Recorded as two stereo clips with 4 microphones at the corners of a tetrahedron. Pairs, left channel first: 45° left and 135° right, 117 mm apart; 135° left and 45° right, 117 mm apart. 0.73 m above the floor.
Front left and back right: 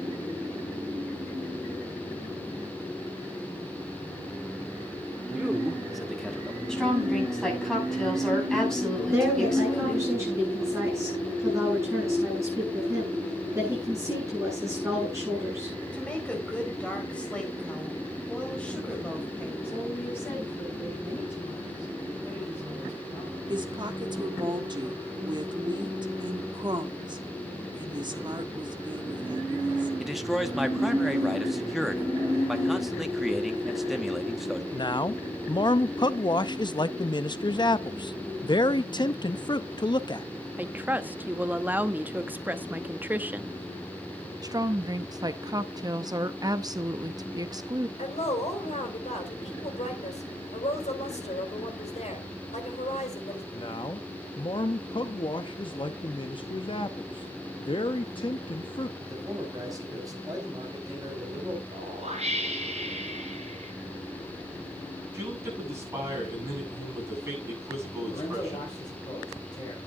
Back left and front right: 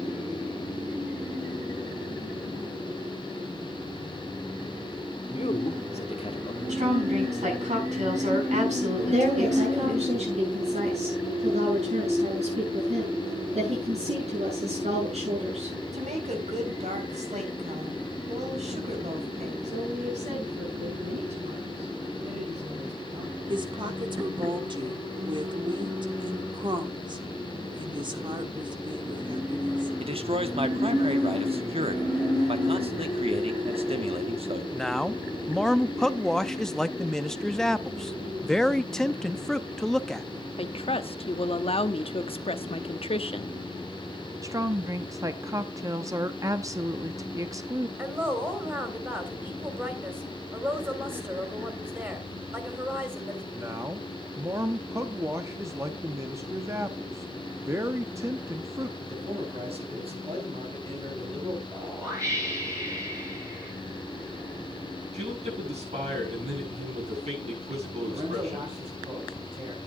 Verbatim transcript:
You, said the caterpillar. Strong drinks like cocktails are absolutely there, to I thought we should be concise, till thou returnest I will speak with him, that he can seek to us his stalwart shoulders. To make a good dark slate color, boil a sugar loaf cake. So you say for a good meat. His pockets were bulgy with wheat and crumbs, and his heart was filled with happiness. It destroys my primary right of security by constantly creating and stimulating social. Now, Marm Pugwash is like the minister's apples, very tempting fruit to look at. I trust you will allow me to express my contrition. Strong drinks like cocktails are absolutely to be excluded. And lo, all round about, in equal brightness, arose a luster over what was there, like a horizon that is... Now, Marm Pugwash is like the minister's apples, very tempting fruit. The overpriced goods supply the market in a little... She looked up and aspired, and then at him with a faintly quizzical expression.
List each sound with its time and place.
5.3 s a man speaking: 145° left, 2 m; by 6.6 s 125° left, 1.8 m
6.7 s a woman speaking: 40° right, 6.5 m
9.1 s a woman speaking: 70° right, 8.5 m
15.9 s a woman speaking: 35° right, 4.5 m
19.6 s a woman speaking: 30° right, 5.5 m
23.5 s a woman speaking: 90° right, 1.5 m
30.0 s a man speaking: 50° right, 1.2 m
34.7 s a man speaking: 50° left, 0.5 m
40.6 s a woman speaking: 150° left, 0.8 m
44.4 s a woman speaking: 95° right, 0.6 m
48.0 s a woman speaking: 25° left, 3 m
53.5 s a man speaking: 10° left, 0.8 m
59.0 s a man speaking: 75° right, 4.5 m
61.7 s a whoosh: 110° right, 4.5 m
65.1 s a man speaking: 70° right, 8 m
68.1 s a man speaking: 10° right, 3.5 m